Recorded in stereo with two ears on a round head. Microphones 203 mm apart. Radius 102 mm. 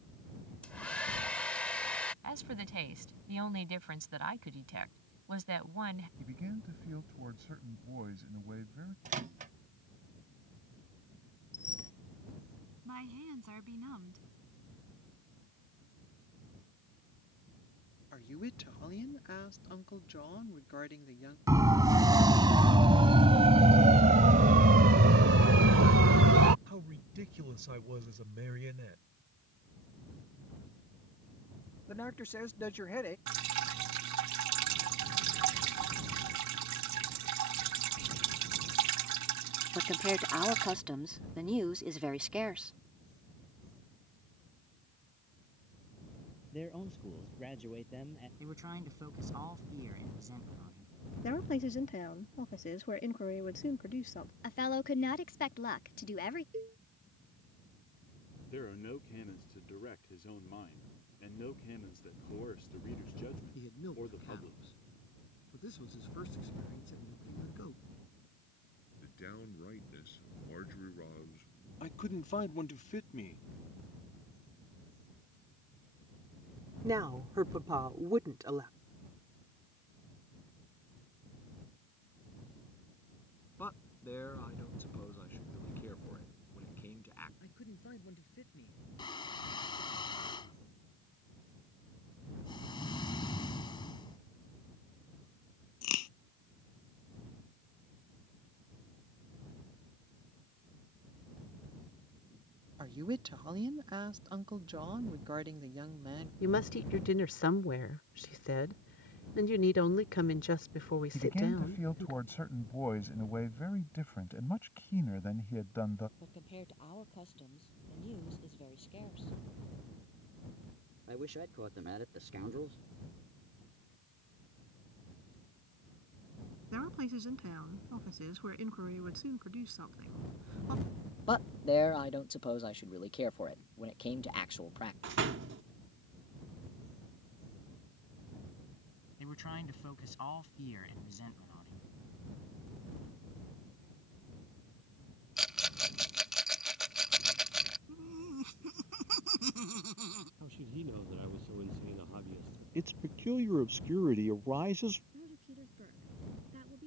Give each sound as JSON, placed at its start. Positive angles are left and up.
{"t": 0.6, "sound": "a hair dryer", "side_deg": 5}
{"t": 2.2, "sound": "a woman speaking", "side_deg": -80}
{"t": 6.2, "sound": "a man speaking", "side_deg": -50}
{"t": 9.1, "sound": "a microwave", "side_deg": -35}
{"t": 11.5, "sound": "a squeak", "side_deg": 10}
{"t": 12.8, "sound": "a woman speaking", "side_deg": -80}
{"t": 18.1, "sound": "a woman speaking", "side_deg": 45}
{"t": 21.5, "sound": "a siren", "side_deg": -15}
{"t": 26.7, "sound": "a man speaking", "side_deg": -50}
{"t": 31.9, "sound": "a man speaking", "side_deg": 10}
{"t": 33.3, "sound": "dripping", "side_deg": -85}
{"t": 39.8, "sound": "a woman speaking", "side_deg": -5}
{"t": 46.5, "sound": "a man speaking", "side_deg": 0}
{"t": 48.4, "sound": "a man speaking", "side_deg": -15}
{"t": 51.2, "sound": "a woman speaking", "side_deg": 35}
{"t": 54.4, "sound": "a woman speaking", "side_deg": 40}
{"t": 56.5, "sound": "a cowbell", "side_deg": -35}
{"t": 58.5, "sound": "a man speaking", "side_deg": 40}
{"t": 63.5, "sound": "a man speaking", "side_deg": 55}
{"t": 69.0, "sound": "a man speaking", "side_deg": 45}
{"t": 71.8, "sound": "a man speaking", "side_deg": 30}
{"t": 76.8, "sound": "a woman speaking", "side_deg": -15}
{"t": 83.6, "sound": "a man speaking", "side_deg": 10}
{"t": 87.4, "sound": "a man speaking", "side_deg": 60}
{"t": 89.0, "sound": "breathing", "side_deg": 20}
{"t": 95.8, "sound": "a crack", "side_deg": 80}
{"t": 102.8, "sound": "a woman speaking", "side_deg": -20}
{"t": 106.4, "sound": "a woman speaking", "side_deg": 55}
{"t": 111.1, "sound": "a man speaking", "side_deg": 10}
{"t": 116.2, "sound": "a woman speaking", "side_deg": 25}
{"t": 121.1, "sound": "a man speaking", "side_deg": -50}
{"t": 126.7, "sound": "a woman speaking", "side_deg": -75}
{"t": 131.3, "sound": "a man speaking", "side_deg": 20}
{"t": 135.0, "sound": "a door slam", "side_deg": -55}
{"t": 139.2, "sound": "a man speaking", "side_deg": 75}
{"t": 145.4, "sound": "a rattle", "side_deg": 0}
{"t": 147.9, "sound": "laughter", "side_deg": -80}
{"t": 150.4, "sound": "a man speaking", "side_deg": -70}
{"t": 152.8, "sound": "a man speaking", "side_deg": -10}
{"t": 155.1, "sound": "a woman speaking", "side_deg": -35}